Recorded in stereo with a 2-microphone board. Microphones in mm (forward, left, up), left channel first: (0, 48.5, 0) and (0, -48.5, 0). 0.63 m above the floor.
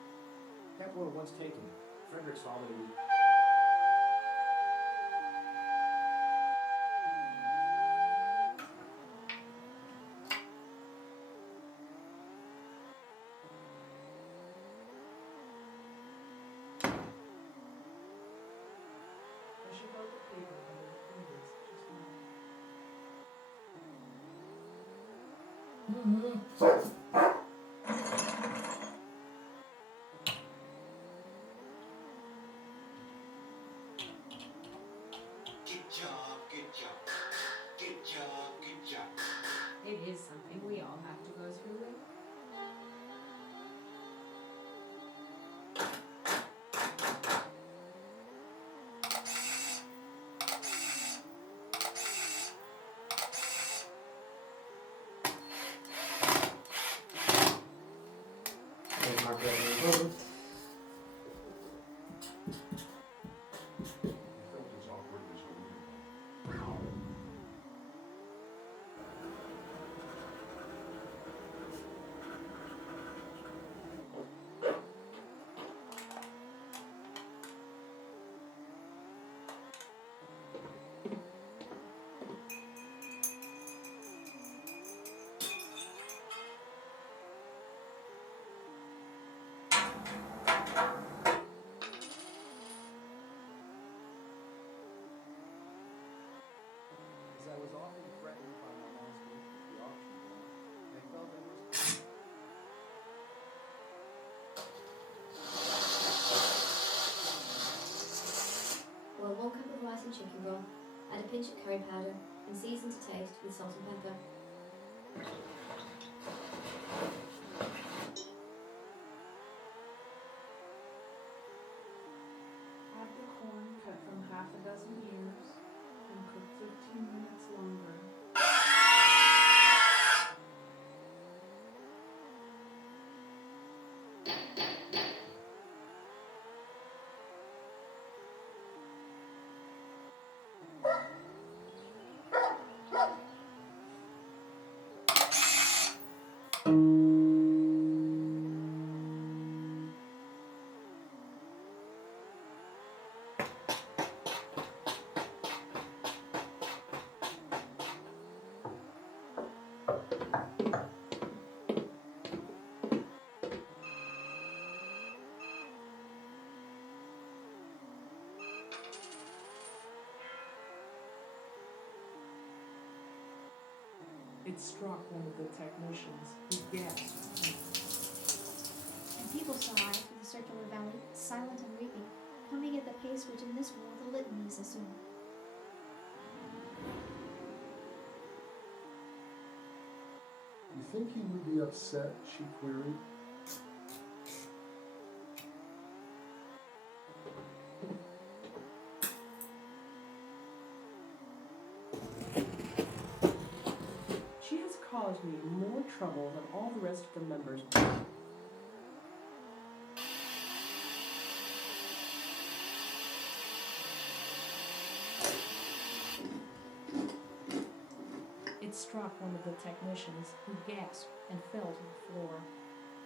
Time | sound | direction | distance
0.8 | a man speaking | 55° right (ahead or behind) | 2 m
3.0 | a trumpet | 20° left (ahead or behind) | 1.1 m
8.6 | chopping | 30° left (ahead or behind) | 1.4 m
16.8 | a door slam | 15° right (ahead or behind) | 0.5 m
19.6 | a woman speaking | 40° right (ahead or behind) | 2.0 m
25.9 | a dog barking | 75° right (ahead or behind) | 1.7 m
27.8 | a rattle | 20° left (ahead or behind) | 0.5 m
30.3 | typing on a keyboard | 70° right (ahead or behind) | 1.5 m
35.7 | singing | 40° right (ahead or behind) | 2.0 m
39.8 | a woman speaking | 40° right (ahead or behind) | 2.5 m
42.5 | a violin | 60° right (ahead or behind) | 2.5 m
45.8 | a clap | 65° right (ahead or behind) | 2.5 m
49.0 | a camera shutter | 45° right (ahead or behind) | 0.7 m
55.2 | a drill | 20° right (ahead or behind) | 0.7 m
59.0 | writing | 50° right (ahead or behind) | 2.5 m
64.3 | a man speaking | 50° right (ahead or behind) | 2.5 m
66.5 | an explosion | 10° right (ahead or behind) | 0.9 m
69.0 | writing | 25° left (ahead or behind) | 0.8 m
74.1 | a zipper | 75° right (ahead or behind) | 2.5 m
75.8 | crushing | 30° left (ahead or behind) | 0.8 m
80.5 | footsteps | 35° right (ahead or behind) | 1.1 m
82.5 | cutlery clinking | 70° right (ahead or behind) | 1.7 m
85.4 | dishes clattering | 70° right (ahead or behind) | 2 m
89.7 | scissors | 35° right (ahead or behind) | 1.0 m
91.8 | a dropped coin | 45° right (ahead or behind) | 1.2 m
97.3 | a man speaking | 25° right (ahead or behind) | 0.9 m
101.7 | tape being pulled | 15° right (ahead or behind) | 1.3 m
104.6 | crumpling | 70° right (ahead or behind) | 1.5 m
109.2 | a woman speaking | 65° right (ahead or behind) | 2 m
115.2 | a zipper | 15° right (ahead or behind) | 1.6 m
118.2 | a cowbell | 35° right (ahead or behind) | 0.6 m
122.9 | a woman speaking | 50° right (ahead or behind) | 1.6 m
128.3 | a scream | 15° left (ahead or behind) | 1.1 m
134.2 | hammering | 70° right (ahead or behind) | 1.5 m
140.8 | a dog barking | 45° left (ahead or behind) | 0.7 m
145.1 | a camera shutter | 80° right | 0.7 m
146.7 | a guitar | 50° right (ahead or behind) | 1.7 m
153.4 | running footsteps | 25° right (ahead or behind) | 0.6 m
158.6 | knocking | 45° left (ahead or behind) | 0.9 m
160.1 | footsteps | centre (ahead or behind) | 0.9 m
163.8 | typing on a keyboard | 75° right (ahead or behind) | 1.5 m
168.7 | a dropped coin | 80° right | 2.5 m
170.2 | a bell | 75° right (ahead or behind) | 2.5 m
174.4 | a woman speaking | 20° left (ahead or behind) | 1.1 m
176.5 | dripping | 45° right (ahead or behind) | 1.5 m
179.2 | a woman speaking | 5° right (ahead or behind) | 1.0 m
186.1 | a whoosh | 50° right (ahead or behind) | 1.5 m
190.7 | a man speaking | 25° right (ahead or behind) | 0.9 m
193.5 | tape being pulled | 30° left (ahead or behind) | 1.1 m
197.2 | footsteps | 35° right (ahead or behind) | 2 m
199.0 | a crack | 75° right (ahead or behind) | 1.7 m
201.9 | running footsteps | 40° left (ahead or behind) | 0.7 m
204.4 | a woman speaking | 20° left (ahead or behind) | 0.9 m
207.7 | a door slam | 50° left (ahead or behind) | 0.9 m
210.0 | a hiss | 10° right (ahead or behind) | 0.8 m
215.2 | chewing | 40° right (ahead or behind) | 0.8 m
218.6 | a woman speaking | centre (ahead or behind) | 0.7 m